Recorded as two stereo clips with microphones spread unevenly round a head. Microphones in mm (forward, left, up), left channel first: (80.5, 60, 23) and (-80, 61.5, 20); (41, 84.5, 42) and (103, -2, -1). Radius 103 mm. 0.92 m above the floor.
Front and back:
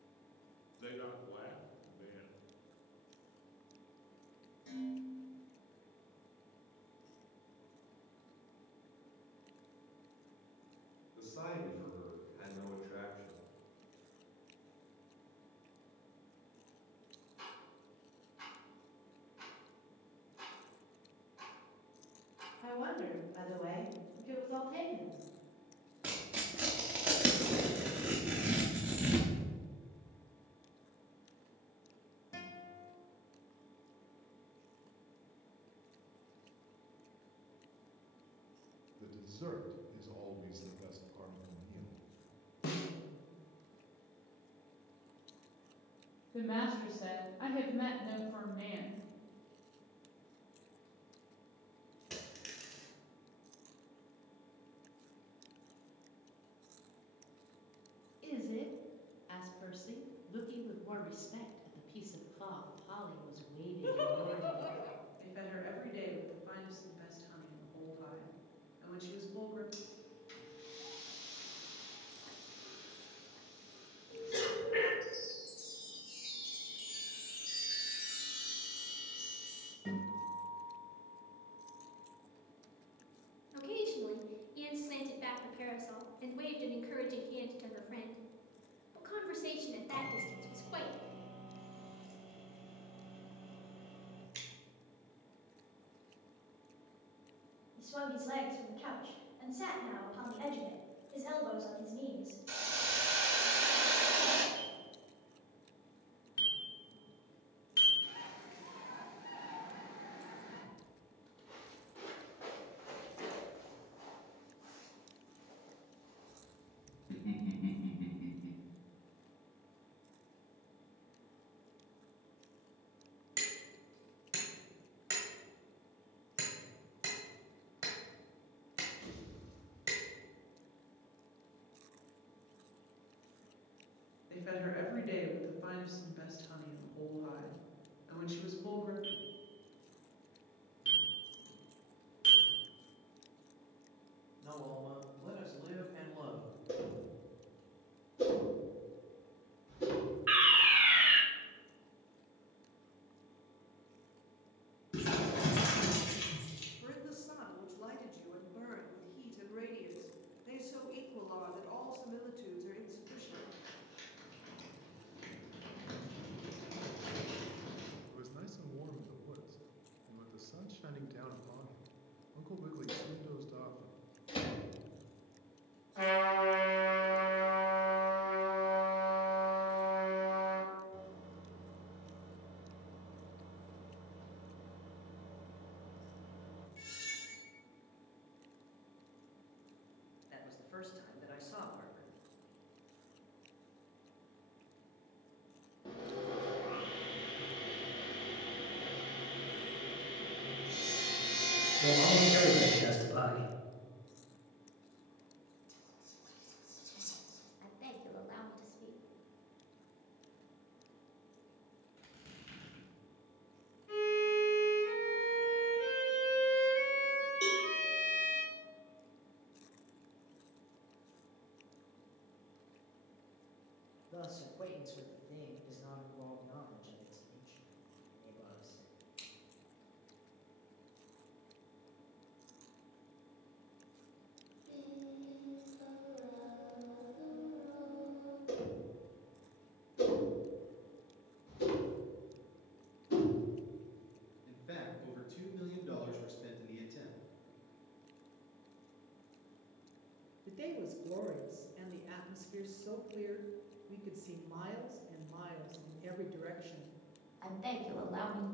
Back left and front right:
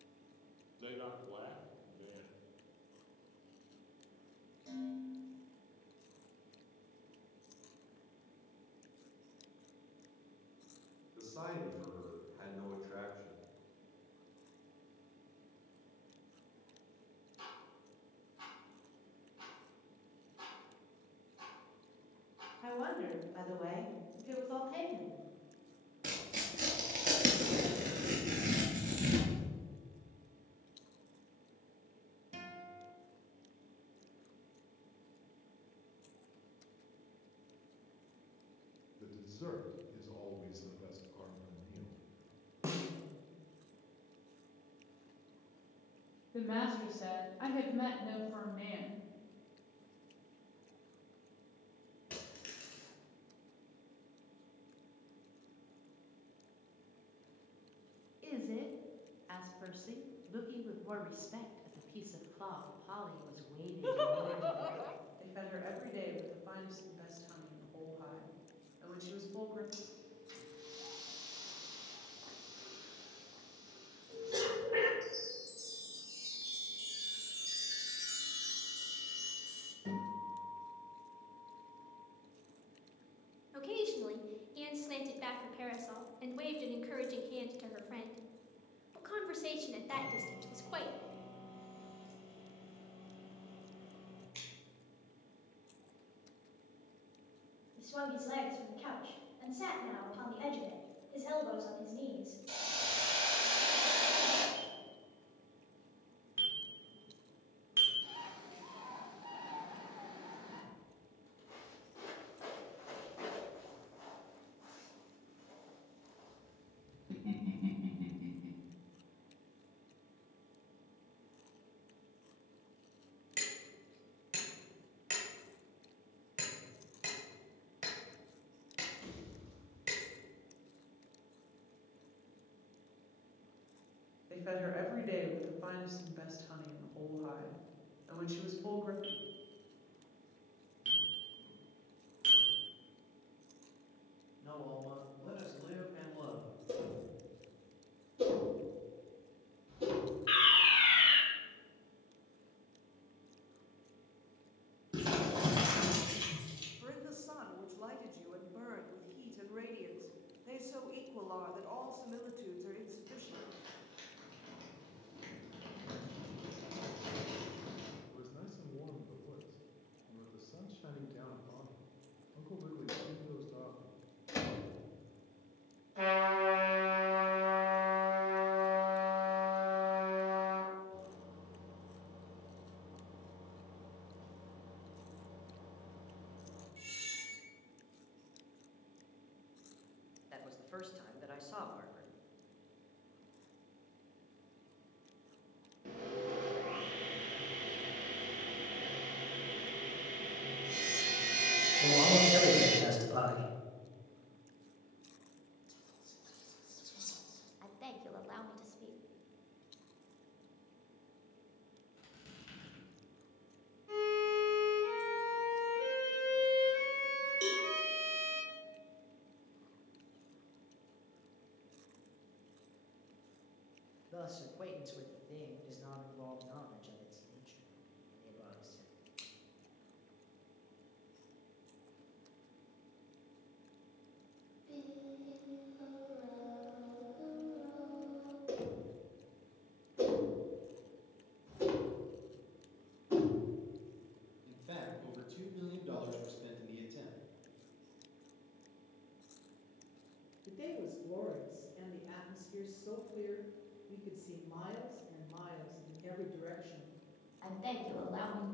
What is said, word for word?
Lay down flat, bend. The sight of her had no attraction. I wonder, by the way, if it was all taken. The dessert is always the best part of the meal. The master said, I have met no firm man. Is it? Asked Percy, looking with more respect at the piece of cloth Polly was waving. They fed her every day with the finest and best honey in the whole hive. And when she was full grown, occasionally, Anne slanted back her parasol and waved an encouraging hand to her friend. But conversation at that distance was quite... He swung his legs from the couch and sat now upon the edge of it, his elbows on his knees. They fed her every day with the finest and best honey in the whole hive. And when she was full grown... Now, Alma, let us live and love. For in the sun which lighted you and burned with heat and radiance, they so equal are that all similitudes are insufficient. It was nice and warm in the woods, and with the sun shining down upon him, Uncle Wiggily soon dozed off. That was the first time that I saw Barbara. Well, almost everybody has to potty. I beg you'll allow me to speak. Thus, acquaintance with the thing does not involve knowledge of its nature, Nabog said. In fact, over two million dollars were spent in the attempt. The day was glorious, and the atmosphere so clear we could see miles and miles in every direction. And thank you, allow me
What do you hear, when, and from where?
0.8 s a man speaking: 30° right, 0.9 m
4.7 s dishes clattering: 5° right, 2.5 m
11.2 s a man speaking: straight ahead, 1.8 m
17.4 s ticking: 90° right, 1.4 m
22.6 s a woman speaking: 30° left, 1.7 m
26.0 s tearing paper: 95° right, 0.5 m
32.3 s a guitar: 60° right, 0.7 m
39.0 s a man speaking: 160° right, 0.8 m
42.6 s a snare drum: 5° right, 1.1 m
46.3 s a woman speaking: 65° left, 1.2 m
52.1 s a dropped coin: 85° left, 1.2 m
58.2 s a woman speaking: 35° right, 1.1 m
63.8 s laughter: 30° left, 0.9 m
65.2 s a woman speaking: 5° right, 1.7 m
69.7 s breathing: 10° right, 1.5 m
75.0 s a chime: 20° right, 1.0 m
79.8 s a guitar: 90° right, 2.5 m
83.5 s a woman speaking: 20° left, 1.4 m
89.9 s a microwave: 90° left, 1.9 m
94.3 s scissors: 120° right, 1.1 m
97.8 s a woman speaking: 90° left, 3 m
102.5 s a hiss: 110° right, 0.6 m
104.5 s a bell: 15° left, 2.5 m
108.0 s a bird: 30° right, 1.2 m
110.7 s footsteps: 90° left, 1.5 m; by 117.0 s 60° left, 4.5 m
117.1 s laughter: 15° right, 1.3 m
123.4 s hammering: 105° right, 1.4 m
129.0 s a pop: 55° right, 3 m
134.3 s a woman speaking: 5° left, 1.7 m
139.0 s a bell: 65° right, 1.8 m
144.4 s a man speaking: 110° left, 1.3 m
146.7 s a whoosh: 60° right, 1.8 m
150.3 s a fire alarm: 125° left, 1.2 m
154.9 s crumpling: 5° right, 1.9 m
156.8 s a woman speaking: 5° right, 1.1 m
163.1 s crumpling: 70° right, 1.4 m
168.1 s a man speaking: 170° right, 0.6 m
172.9 s a microwave: 55° left, 1.1 m
175.9 s a trumpet: 70° right, 2.5 m
180.9 s a microwave: 115° right, 0.7 m
186.8 s a squeak: 20° right, 0.8 m
190.3 s a man speaking: 20° left, 1.3 m
195.8 s sawing: 70° right, 0.5 m
201.8 s a man speaking: 10° right, 1.3 m
205.7 s whispering: 75° left, 1.6 m
207.6 s a woman speaking: 30° left, 1.2 m
212.0 s a squeak: 70° left, 2.5 m
213.9 s a violin: 5° left, 2 m
217.4 s a cowbell: 60° right, 1.1 m
224.1 s a man speaking: 40° right, 0.7 m
229.2 s scissors: 50° left, 1.6 m
234.7 s singing: 45° left, 2.5 m
238.5 s a whoosh: straight ahead, 2 m
244.5 s a man speaking: 40° right, 1.0 m
250.5 s a woman speaking: 165° right, 0.6 m
257.4 s a woman speaking: 90° left, 3 m